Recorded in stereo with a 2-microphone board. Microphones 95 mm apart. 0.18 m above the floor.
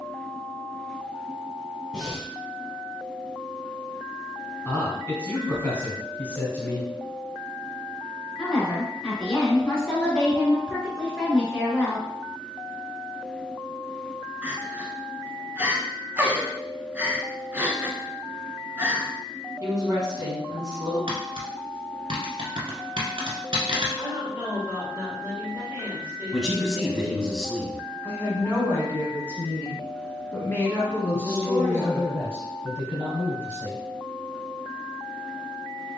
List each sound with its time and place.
1.9 s breathing: centre (ahead or behind), 1.5 m
4.7 s a man speaking: 15° left (ahead or behind), 1.5 m
8.4 s a woman speaking: 5° left (ahead or behind), 1.5 m
14.4 s crying: 20° right (ahead or behind), 0.7 m
19.6 s a woman speaking: 40° right (ahead or behind), 1.7 m
21.1 s tapping: 60° right (ahead or behind), 1.1 m
24.0 s a woman speaking: 20° right (ahead or behind), 1.9 m
26.3 s a man speaking: 5° right (ahead or behind), 1.0 m
28.0 s a woman speaking: 20° left (ahead or behind), 1.2 m
31.1 s a man speaking: 15° left (ahead or behind), 1.8 m